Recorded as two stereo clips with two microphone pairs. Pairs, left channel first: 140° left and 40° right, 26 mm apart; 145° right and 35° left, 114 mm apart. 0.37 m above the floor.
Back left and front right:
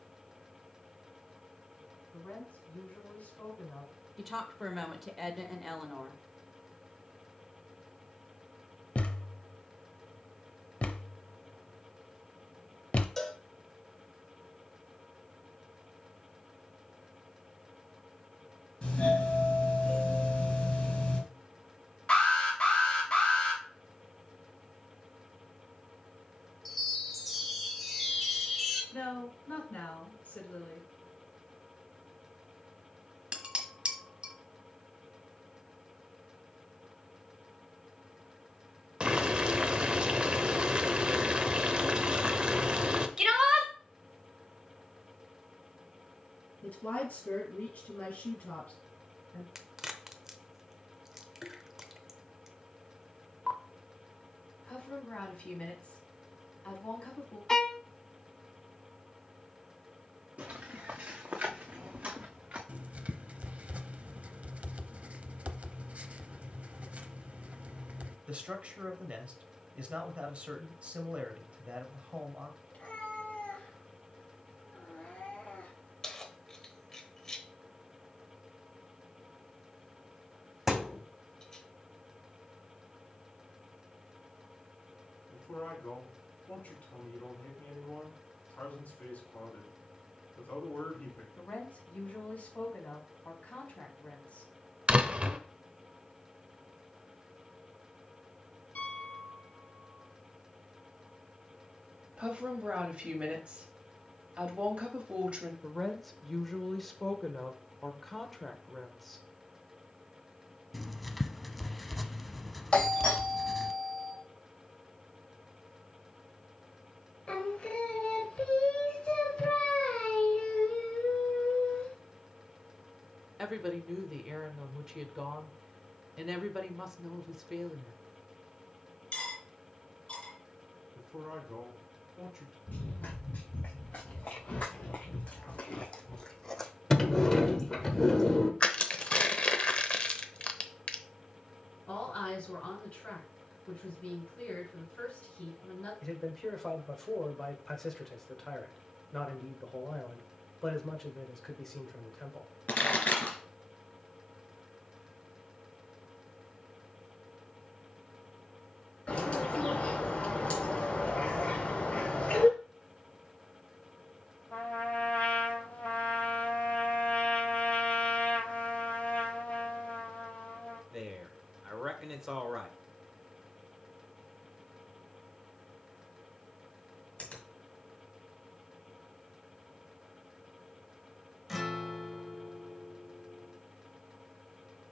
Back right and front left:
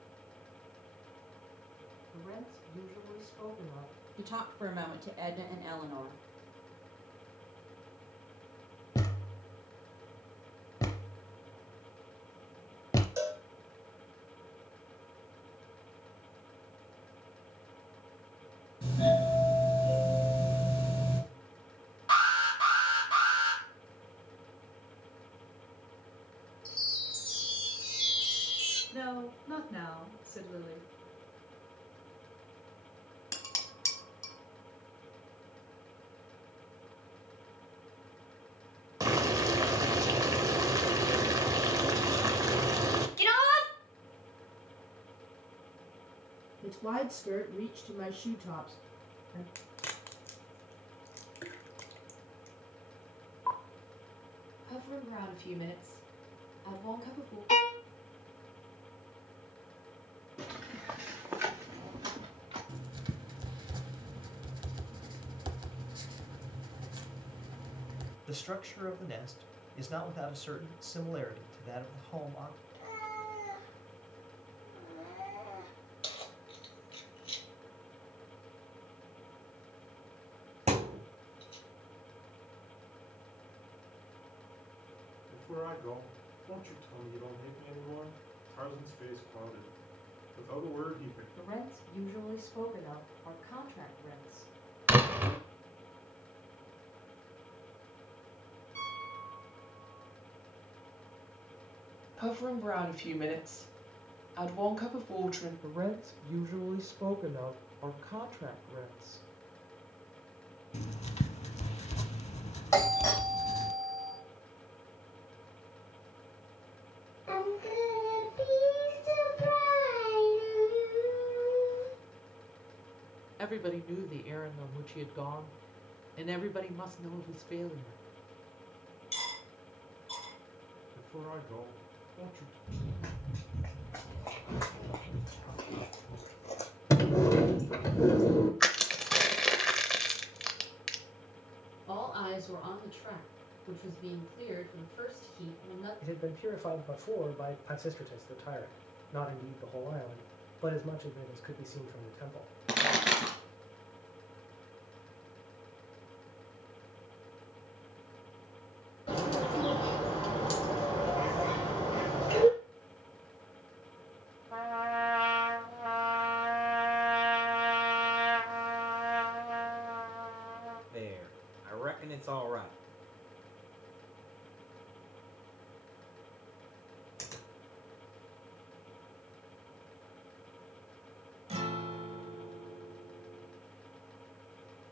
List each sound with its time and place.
2.1 s a woman speaking: 130° left, 3 m
4.2 s a woman speaking: 45° left, 1.3 m
8.9 s a thud: 165° left, 0.7 m
13.2 s a cowbell: 75° left, 0.9 m
18.8 s a doorbell: 175° right, 4 m
22.1 s an alarm: straight behind, 3.5 m
26.6 s a chime: 125° right, 2 m
28.9 s a woman speaking: 140° left, 3.5 m
33.3 s dishes clattering: 80° right, 1.5 m
39.0 s boiling: 10° right, 0.8 m
43.2 s a shout: 85° right, 2 m
46.6 s a woman speaking: 125° left, 3 m
49.5 s a crack: 90° right, 0.8 m
54.6 s a woman speaking: 175° left, 3 m
57.5 s a violin: 145° right, 0.6 m
60.4 s footsteps: 60° right, 2 m; by 62.6 s 5° right, 2 m
62.7 s writing: 10° right, 0.7 m
68.3 s a man speaking: 55° right, 1.4 m
72.7 s a cat meowing: 170° left, 3 m
76.0 s keys jangling: 155° right, 1.0 m
80.7 s a thud: 40° left, 1.4 m
85.3 s a man speaking: 140° left, 3.5 m
91.4 s a woman speaking: 145° left, 3.5 m
94.9 s a door slam: 30° right, 0.8 m
98.8 s a piano: 145° left, 2.5 m
102.2 s a woman speaking: 60° right, 2.5 m
105.6 s a woman speaking: 55° left, 1.0 m
110.7 s writing: 125° right, 0.6 m
112.7 s a doorbell: 165° left, 2.5 m
117.3 s singing: 165° left, 1.3 m
123.4 s a woman speaking: 75° right, 0.8 m
129.1 s cutlery clinking: 170° right, 3 m
130.9 s a man speaking: straight ahead, 1.4 m
132.7 s running footsteps: 135° left, 3.5 m; by 136.7 s 140° right, 1.0 m
136.9 s a sliding door: 165° right, 0.9 m
138.6 s crushing: 130° left, 0.8 m
141.9 s a woman speaking: straight behind, 4 m
146.0 s a man speaking: 155° right, 1.4 m
152.7 s a pop: 125° left, 2.5 m
159.1 s a bird: straight behind, 3 m
164.5 s a trumpet: 115° left, 1.6 m
170.9 s a man speaking: 5° left, 1.2 m
177.2 s a finger snap: 155° left, 2.5 m
181.5 s a guitar: 40° left, 0.9 m